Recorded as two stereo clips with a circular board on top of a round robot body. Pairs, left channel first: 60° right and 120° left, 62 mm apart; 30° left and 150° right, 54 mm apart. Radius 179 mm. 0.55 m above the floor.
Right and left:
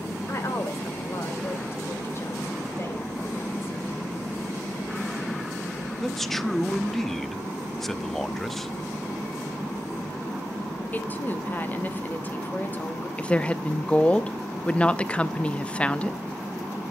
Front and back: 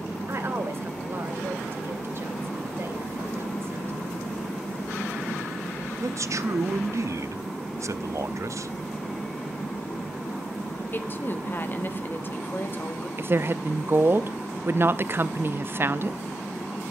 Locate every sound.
0.3 s a woman speaking: 110° right, 2 m
6.0 s a man speaking: 145° right, 1.1 m
10.9 s a woman speaking: 10° right, 1.7 m
13.2 s a woman speaking: 125° right, 0.8 m